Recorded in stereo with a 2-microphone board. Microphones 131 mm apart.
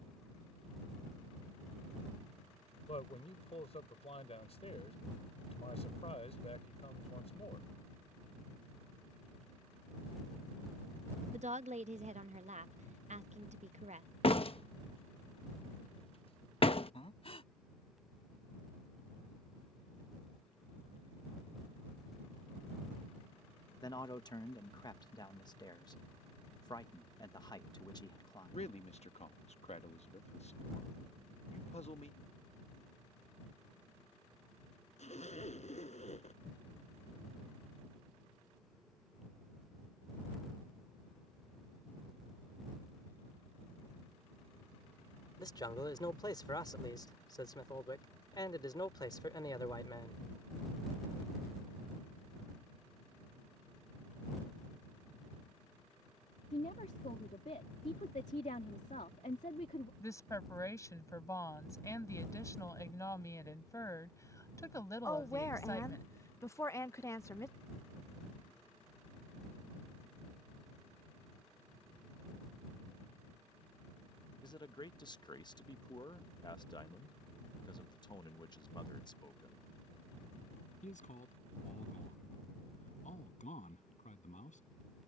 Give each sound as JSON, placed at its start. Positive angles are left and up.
{"t": 2.9, "sound": "a man speaking", "side_deg": 55}
{"t": 11.3, "sound": "a woman speaking", "side_deg": -70}
{"t": 14.2, "sound": "a door slam", "side_deg": 50}
{"t": 16.9, "sound": "breathing", "side_deg": 50}
{"t": 23.8, "sound": "a man speaking", "side_deg": 35}
{"t": 28.5, "sound": "a man speaking", "side_deg": 60}
{"t": 35.0, "sound": "a zipper", "side_deg": 65}
{"t": 45.4, "sound": "a man speaking", "side_deg": 35}
{"t": 56.5, "sound": "a woman speaking", "side_deg": 70}
{"t": 60.0, "sound": "a woman speaking", "side_deg": 25}
{"t": 65.0, "sound": "a woman speaking", "side_deg": 25}
{"t": 74.4, "sound": "a man speaking", "side_deg": 35}
{"t": 80.8, "sound": "a man speaking", "side_deg": 80}